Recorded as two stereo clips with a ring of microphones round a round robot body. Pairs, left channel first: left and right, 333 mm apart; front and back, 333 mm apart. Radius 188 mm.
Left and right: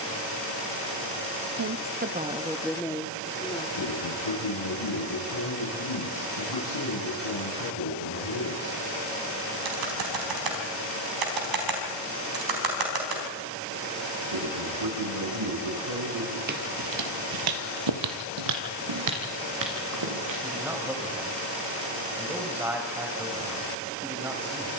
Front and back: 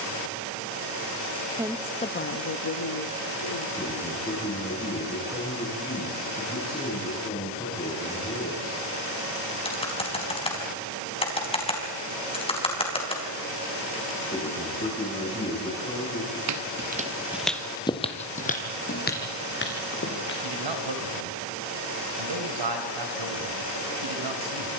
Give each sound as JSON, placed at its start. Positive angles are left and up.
{"t": 1.6, "sound": "a woman speaking", "azimuth_deg": -105, "distance_m": 1.1}
{"t": 3.8, "sound": "a man speaking", "azimuth_deg": 80, "distance_m": 8.5}
{"t": 9.7, "sound": "typing on a keyboard", "azimuth_deg": -75, "distance_m": 4.5}
{"t": 14.3, "sound": "a man speaking", "azimuth_deg": -75, "distance_m": 9.5}
{"t": 16.5, "sound": "footsteps", "azimuth_deg": -155, "distance_m": 1.1}
{"t": 20.4, "sound": "a man speaking", "azimuth_deg": -175, "distance_m": 4.0}